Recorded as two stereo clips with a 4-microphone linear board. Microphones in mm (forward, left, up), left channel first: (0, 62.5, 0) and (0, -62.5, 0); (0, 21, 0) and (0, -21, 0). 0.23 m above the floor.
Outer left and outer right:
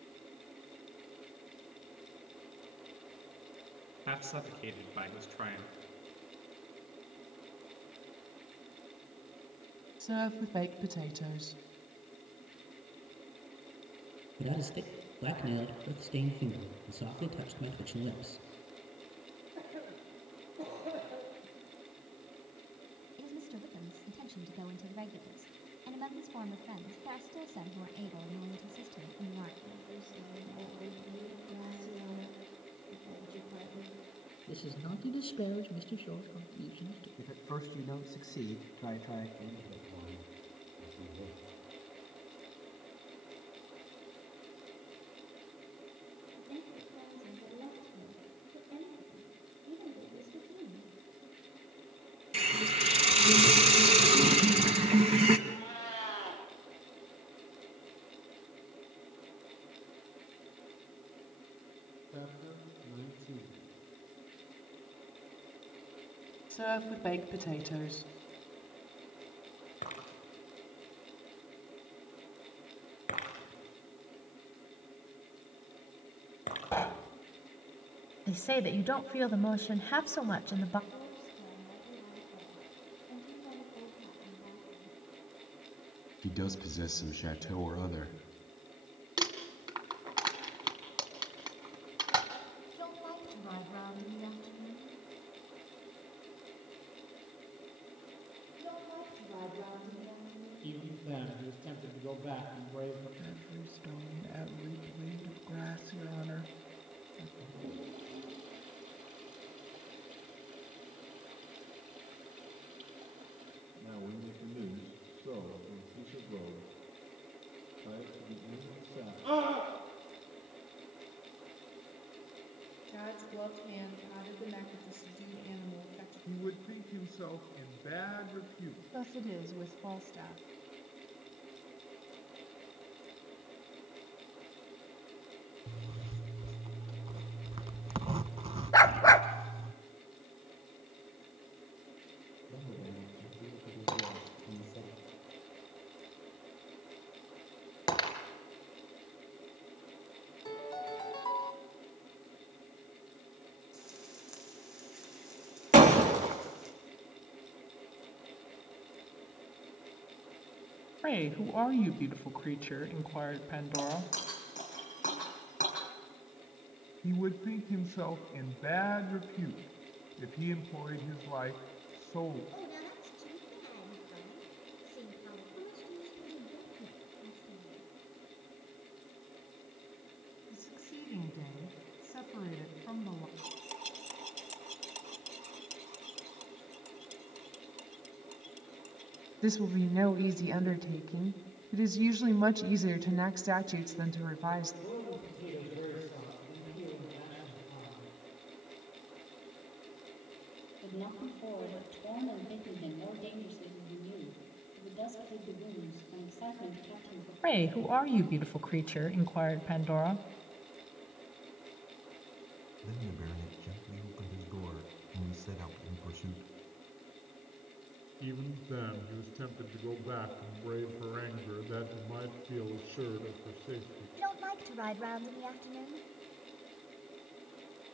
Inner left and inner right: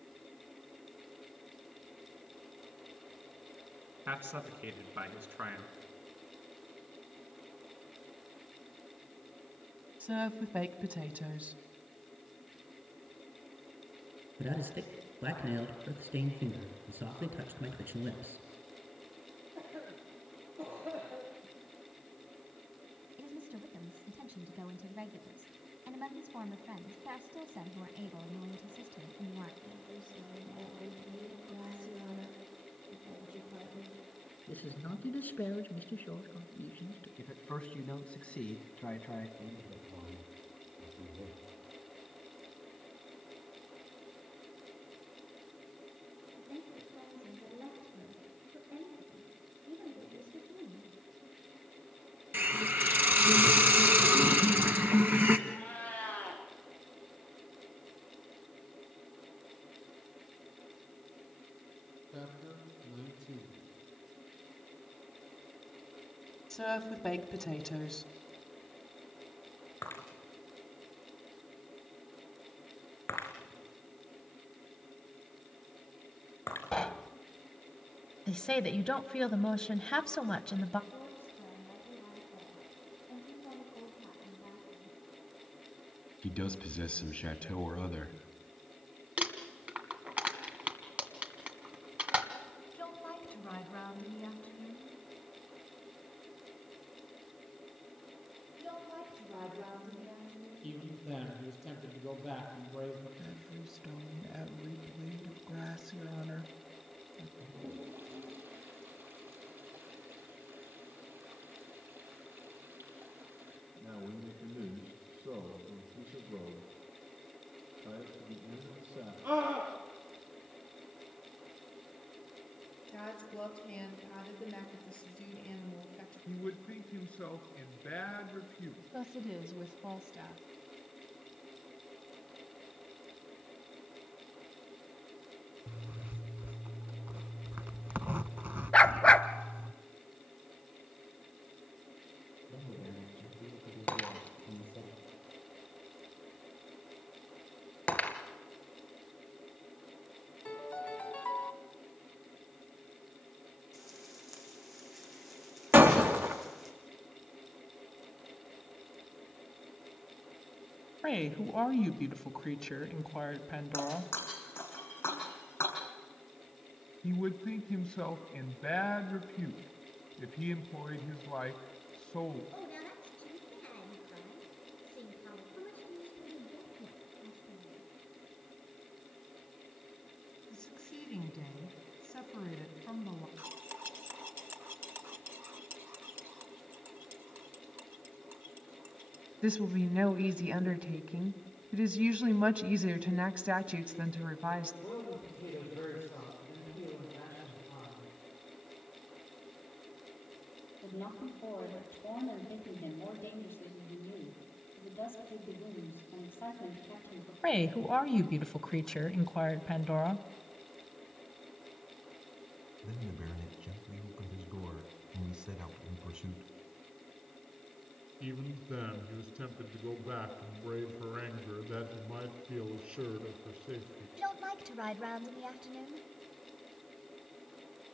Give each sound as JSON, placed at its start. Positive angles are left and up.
{"t": 4.1, "sound": "a man speaking", "side_deg": -60, "distance_m": 3.0}
{"t": 10.0, "sound": "a woman speaking", "side_deg": -40, "distance_m": 1.4}
{"t": 14.4, "sound": "a man speaking", "side_deg": -55, "distance_m": 5.0}
{"t": 19.6, "sound": "a cough", "side_deg": -55, "distance_m": 10.0}
{"t": 23.2, "sound": "a woman speaking", "side_deg": -45, "distance_m": 1.6}
{"t": 29.6, "sound": "a woman speaking", "side_deg": -35, "distance_m": 6.5}
{"t": 34.5, "sound": "a man speaking", "side_deg": 45, "distance_m": 2.5}
{"t": 37.2, "sound": "a man speaking", "side_deg": 30, "distance_m": 2.0}
{"t": 39.4, "sound": "a man speaking", "side_deg": -80, "distance_m": 5.0}
{"t": 46.3, "sound": "a woman speaking", "side_deg": -55, "distance_m": 4.5}
{"t": 52.3, "sound": "a hiss", "side_deg": -55, "distance_m": 1.8}
{"t": 55.5, "sound": "a cat meowing", "side_deg": 25, "distance_m": 9.0}
{"t": 62.1, "sound": "a man speaking", "side_deg": -20, "distance_m": 8.0}
{"t": 66.5, "sound": "a woman speaking", "side_deg": 10, "distance_m": 1.2}
{"t": 69.8, "sound": "breaking glass", "side_deg": 85, "distance_m": 3.5}
{"t": 76.7, "sound": "knocking", "side_deg": 20, "distance_m": 1.0}
{"t": 78.3, "sound": "a woman speaking", "side_deg": 20, "distance_m": 1.0}
{"t": 80.9, "sound": "a woman speaking", "side_deg": 45, "distance_m": 9.0}
{"t": 86.2, "sound": "a man speaking", "side_deg": 30, "distance_m": 1.5}
{"t": 89.2, "sound": "crumpling", "side_deg": -35, "distance_m": 2.0}
{"t": 92.7, "sound": "a woman speaking", "side_deg": 40, "distance_m": 1.9}
{"t": 98.6, "sound": "a woman speaking", "side_deg": -20, "distance_m": 5.0}
{"t": 100.6, "sound": "a man speaking", "side_deg": -10, "distance_m": 7.5}
{"t": 103.2, "sound": "a woman speaking", "side_deg": -15, "distance_m": 1.1}
{"t": 107.4, "sound": "a toilet flushing", "side_deg": -75, "distance_m": 7.0}
{"t": 113.8, "sound": "a man speaking", "side_deg": -65, "distance_m": 8.5}
{"t": 119.2, "sound": "a scream", "side_deg": -50, "distance_m": 5.5}
{"t": 122.9, "sound": "a woman speaking", "side_deg": 20, "distance_m": 5.0}
{"t": 126.3, "sound": "a man speaking", "side_deg": 30, "distance_m": 3.0}
{"t": 128.9, "sound": "a woman speaking", "side_deg": -25, "distance_m": 1.4}
{"t": 135.7, "sound": "a zipper", "side_deg": -50, "distance_m": 0.6}
{"t": 138.7, "sound": "a dog barking", "side_deg": 30, "distance_m": 0.7}
{"t": 142.5, "sound": "a man speaking", "side_deg": 25, "distance_m": 7.0}
{"t": 143.9, "sound": "breaking glass", "side_deg": 35, "distance_m": 2.5}
{"t": 150.4, "sound": "a piano", "side_deg": 35, "distance_m": 1.8}
{"t": 153.7, "sound": "frying", "side_deg": -5, "distance_m": 5.5}
{"t": 155.7, "sound": "breaking glass", "side_deg": -85, "distance_m": 4.5}
{"t": 161.0, "sound": "a woman speaking", "side_deg": 15, "distance_m": 1.0}
{"t": 163.7, "sound": "breaking glass", "side_deg": 75, "distance_m": 8.0}
{"t": 167.0, "sound": "a man speaking", "side_deg": 25, "distance_m": 1.1}
{"t": 172.5, "sound": "a woman speaking", "side_deg": 25, "distance_m": 4.0}
{"t": 175.6, "sound": "a woman speaking", "side_deg": 40, "distance_m": 3.5}
{"t": 180.5, "sound": "a woman speaking", "side_deg": 20, "distance_m": 1.9}
{"t": 183.4, "sound": "cutlery clinking", "side_deg": -65, "distance_m": 1.9}
{"t": 189.4, "sound": "a woman speaking", "side_deg": -30, "distance_m": 1.2}
{"t": 194.8, "sound": "a man speaking", "side_deg": 60, "distance_m": 8.5}
{"t": 200.8, "sound": "a woman speaking", "side_deg": 55, "distance_m": 7.0}
{"t": 207.4, "sound": "a woman speaking", "side_deg": 10, "distance_m": 1.0}
{"t": 212.8, "sound": "a man speaking", "side_deg": -25, "distance_m": 1.8}
{"t": 218.2, "sound": "a man speaking", "side_deg": -40, "distance_m": 2.0}
{"t": 224.2, "sound": "a woman speaking", "side_deg": -20, "distance_m": 1.0}